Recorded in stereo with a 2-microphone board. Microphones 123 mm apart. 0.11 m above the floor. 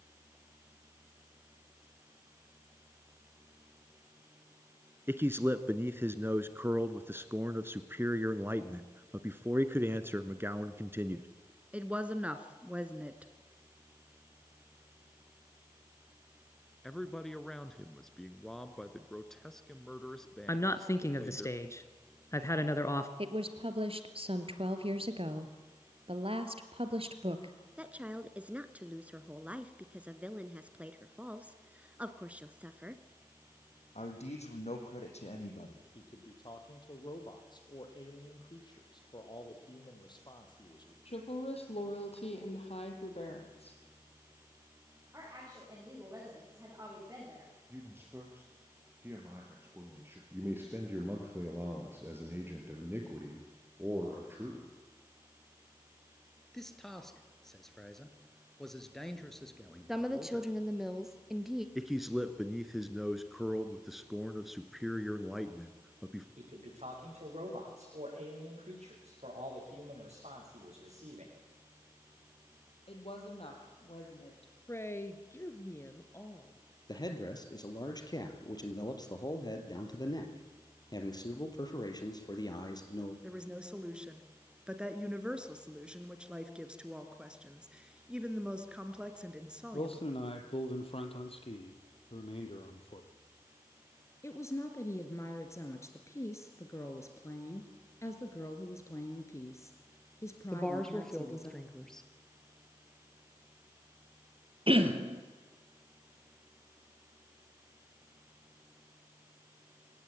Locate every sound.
5.1 s a man speaking: 20° right (ahead or behind), 1.1 m
11.7 s a woman speaking: 10° right (ahead or behind), 1.2 m
16.8 s a man speaking: 5° left (ahead or behind), 1.2 m
20.5 s a man speaking: 25° left (ahead or behind), 1.4 m
23.2 s a woman speaking: 50° right (ahead or behind), 1.9 m
27.8 s a woman speaking: 10° right (ahead or behind), 1.2 m
34.0 s a man speaking: 65° left (ahead or behind), 4 m
36.0 s a man speaking: 40° left (ahead or behind), 3 m
41.0 s a woman speaking: 55° left (ahead or behind), 4 m
45.1 s a woman speaking: 20° right (ahead or behind), 10 m
47.7 s a man speaking: 20° right (ahead or behind), 3 m
50.3 s a man speaking: 20° right (ahead or behind), 2.5 m
56.5 s a man speaking: 5° left (ahead or behind), 2 m
59.9 s a woman speaking: 5° right (ahead or behind), 1.9 m
61.8 s a man speaking: centre (ahead or behind), 1.3 m
66.4 s a man speaking: 65° right (ahead or behind), 8.5 m
72.9 s a woman speaking: 55° left (ahead or behind), 4 m
74.7 s a man speaking: 20° left (ahead or behind), 2.0 m
76.9 s a man speaking: 35° left (ahead or behind), 3 m
83.2 s a woman speaking: 10° right (ahead or behind), 1.9 m
89.7 s a man speaking: 50° left (ahead or behind), 3 m
94.2 s a woman speaking: 25° left (ahead or behind), 2.0 m
100.5 s a woman speaking: 5° left (ahead or behind), 2.5 m
104.7 s throat clearing: 50° right (ahead or behind), 1.7 m